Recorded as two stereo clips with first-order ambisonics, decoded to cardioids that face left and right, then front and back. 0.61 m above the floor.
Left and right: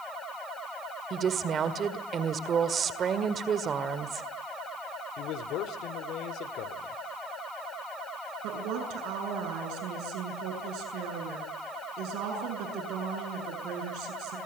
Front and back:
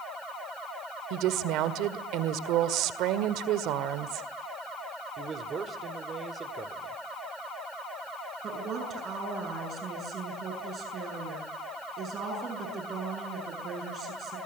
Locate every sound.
1.1 s a woman speaking: 150° right, 1.7 m
5.2 s a man speaking: 115° left, 1.9 m
8.4 s a woman speaking: 120° right, 7 m